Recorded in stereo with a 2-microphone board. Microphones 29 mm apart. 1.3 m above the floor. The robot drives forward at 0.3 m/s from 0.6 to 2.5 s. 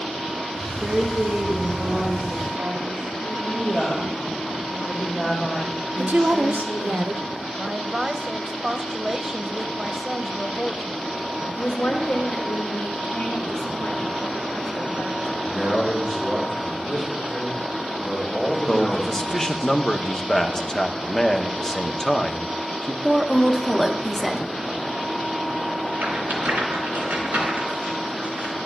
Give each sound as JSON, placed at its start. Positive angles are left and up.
{"t": 0.8, "sound": "a woman speaking", "side_deg": -60, "distance_m": 1.8}
{"t": 3.2, "sound": "a woman speaking", "side_deg": 5, "distance_m": 2.0}
{"t": 6.0, "sound": "a woman speaking", "side_deg": -80, "distance_m": 0.6}
{"t": 7.6, "sound": "a woman speaking", "side_deg": -10, "distance_m": 0.6}
{"t": 11.6, "sound": "a woman speaking", "side_deg": 85, "distance_m": 1.3}
{"t": 15.4, "sound": "a man speaking", "side_deg": 0, "distance_m": 3.5}
{"t": 18.7, "sound": "a man speaking", "side_deg": 20, "distance_m": 0.6}
{"t": 23.0, "sound": "a woman speaking", "side_deg": 0, "distance_m": 0.8}
{"t": 26.0, "sound": "a rattle", "side_deg": -75, "distance_m": 2.5}